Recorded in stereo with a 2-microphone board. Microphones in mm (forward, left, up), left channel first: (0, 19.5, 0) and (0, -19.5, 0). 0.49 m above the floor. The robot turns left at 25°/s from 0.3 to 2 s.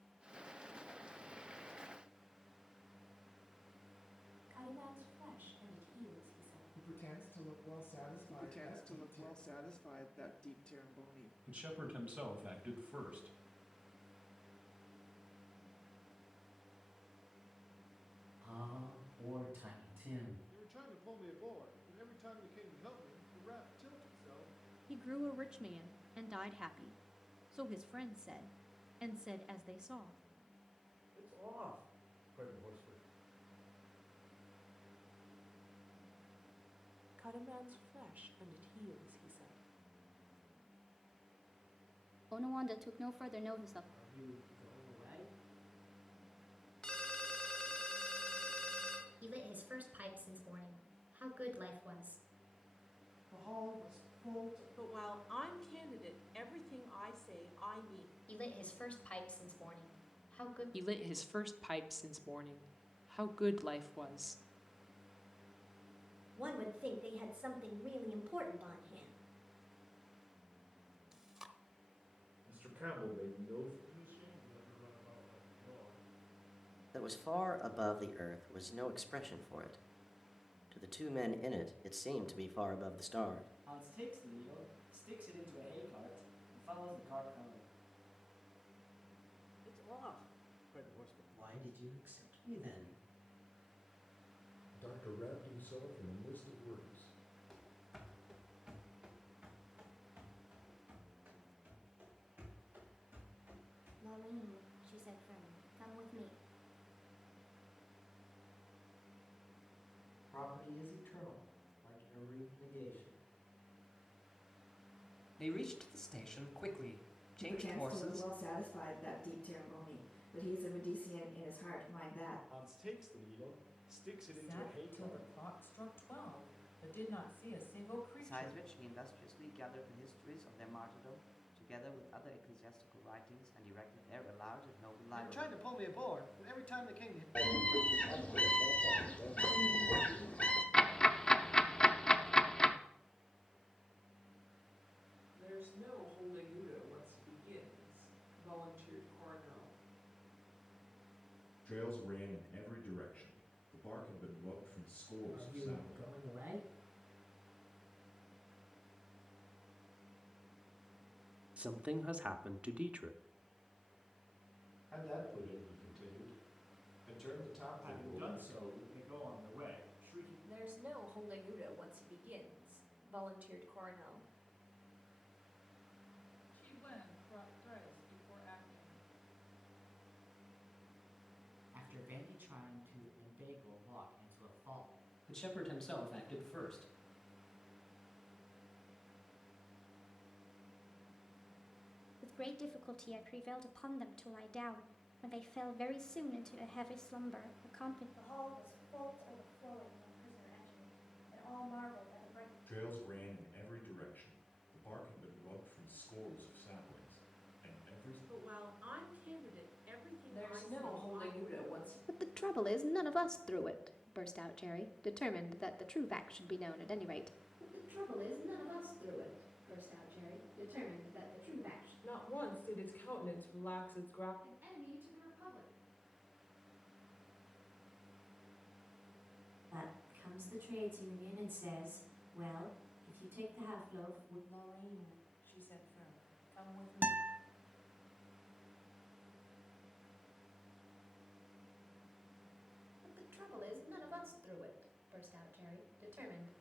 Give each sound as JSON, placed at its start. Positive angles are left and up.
{"t": 4.5, "sound": "a woman speaking", "side_deg": -75, "distance_m": 3.5}
{"t": 6.8, "sound": "a woman speaking", "side_deg": 70, "distance_m": 3.5}
{"t": 8.3, "sound": "a woman speaking", "side_deg": 25, "distance_m": 0.7}
{"t": 11.5, "sound": "a man speaking", "side_deg": -40, "distance_m": 2.5}
{"t": 18.4, "sound": "a man speaking", "side_deg": -70, "distance_m": 2.0}
{"t": 20.5, "sound": "a man speaking", "side_deg": 0, "distance_m": 1.0}
{"t": 24.9, "sound": "a woman speaking", "side_deg": -20, "distance_m": 0.7}
{"t": 31.2, "sound": "a man speaking", "side_deg": -55, "distance_m": 2.0}
{"t": 37.2, "sound": "a woman speaking", "side_deg": -45, "distance_m": 1.1}
{"t": 42.3, "sound": "a woman speaking", "side_deg": -10, "distance_m": 0.7}
{"t": 43.9, "sound": "a man speaking", "side_deg": -75, "distance_m": 3.0}
{"t": 46.8, "sound": "a ringtone", "side_deg": 25, "distance_m": 1.7}
{"t": 49.2, "sound": "a woman speaking", "side_deg": -50, "distance_m": 2.0}
{"t": 53.3, "sound": "a woman speaking", "side_deg": -25, "distance_m": 3.0}
{"t": 54.8, "sound": "a woman speaking", "side_deg": 10, "distance_m": 0.9}
{"t": 58.3, "sound": "a woman speaking", "side_deg": 35, "distance_m": 1.5}
{"t": 60.7, "sound": "a woman speaking", "side_deg": -5, "distance_m": 0.6}
{"t": 66.4, "sound": "a woman speaking", "side_deg": -40, "distance_m": 1.8}
{"t": 71.1, "sound": "chewing", "side_deg": -15, "distance_m": 0.7}
{"t": 72.5, "sound": "a man speaking", "side_deg": -40, "distance_m": 1.7}
{"t": 73.9, "sound": "a man speaking", "side_deg": -70, "distance_m": 6.5}
{"t": 76.9, "sound": "a man speaking", "side_deg": 0, "distance_m": 0.9}
{"t": 83.7, "sound": "a man speaking", "side_deg": -45, "distance_m": 3.5}
{"t": 89.7, "sound": "a man speaking", "side_deg": 25, "distance_m": 0.8}
{"t": 91.3, "sound": "a man speaking", "side_deg": -70, "distance_m": 4.0}
{"t": 94.7, "sound": "a man speaking", "side_deg": 60, "distance_m": 2.0}
{"t": 97.5, "sound": "running footsteps", "side_deg": 5, "distance_m": 1.8}
{"t": 104.0, "sound": "a woman speaking", "side_deg": -35, "distance_m": 0.9}
{"t": 110.3, "sound": "a man speaking", "side_deg": 60, "distance_m": 3.5}
{"t": 115.4, "sound": "a man speaking", "side_deg": 15, "distance_m": 1.1}
{"t": 117.4, "sound": "a woman speaking", "side_deg": 25, "distance_m": 4.5}
{"t": 122.5, "sound": "a man speaking", "side_deg": -15, "distance_m": 1.8}
{"t": 124.3, "sound": "a woman speaking", "side_deg": 70, "distance_m": 2.5}
{"t": 128.2, "sound": "a man speaking", "side_deg": 20, "distance_m": 1.2}
{"t": 135.1, "sound": "a man speaking", "side_deg": 35, "distance_m": 1.1}
{"t": 137.3, "sound": "a scream", "side_deg": 35, "distance_m": 1.2}
{"t": 140.7, "sound": "ticking", "side_deg": 20, "distance_m": 0.5}
{"t": 145.3, "sound": "a woman speaking", "side_deg": -80, "distance_m": 5.5}
{"t": 151.7, "sound": "a man speaking", "side_deg": 30, "distance_m": 3.0}
{"t": 155.3, "sound": "a man speaking", "side_deg": -70, "distance_m": 4.0}
{"t": 161.6, "sound": "a woman speaking", "side_deg": -35, "distance_m": 0.8}
{"t": 164.9, "sound": "a man speaking", "side_deg": 0, "distance_m": 4.0}
{"t": 167.8, "sound": "a man speaking", "side_deg": -70, "distance_m": 4.5}
{"t": 170.4, "sound": "a woman speaking", "side_deg": -45, "distance_m": 2.0}
{"t": 176.5, "sound": "a woman speaking", "side_deg": 45, "distance_m": 2.5}
{"t": 181.7, "sound": "a man speaking", "side_deg": -70, "distance_m": 4.5}
{"t": 185.3, "sound": "a man speaking", "side_deg": 15, "distance_m": 3.0}
{"t": 192.2, "sound": "a woman speaking", "side_deg": 20, "distance_m": 1.0}
{"t": 198.2, "sound": "a woman speaking", "side_deg": 65, "distance_m": 2.0}
{"t": 202.7, "sound": "a man speaking", "side_deg": 55, "distance_m": 3.5}
{"t": 208.3, "sound": "a woman speaking", "side_deg": -50, "distance_m": 2.5}
{"t": 210.3, "sound": "a woman speaking", "side_deg": 45, "distance_m": 3.5}
{"t": 212.1, "sound": "a woman speaking", "side_deg": 20, "distance_m": 0.8}
{"t": 217.6, "sound": "a woman speaking", "side_deg": -75, "distance_m": 5.5}
{"t": 222.0, "sound": "a woman speaking", "side_deg": 55, "distance_m": 2.5}
{"t": 224.4, "sound": "a woman speaking", "side_deg": -70, "distance_m": 3.0}
{"t": 229.7, "sound": "a woman speaking", "side_deg": -75, "distance_m": 4.0}
{"t": 234.5, "sound": "a woman speaking", "side_deg": 60, "distance_m": 2.0}
{"t": 237.0, "sound": "a guitar", "side_deg": -55, "distance_m": 0.5}
{"t": 243.0, "sound": "a woman speaking", "side_deg": -75, "distance_m": 3.0}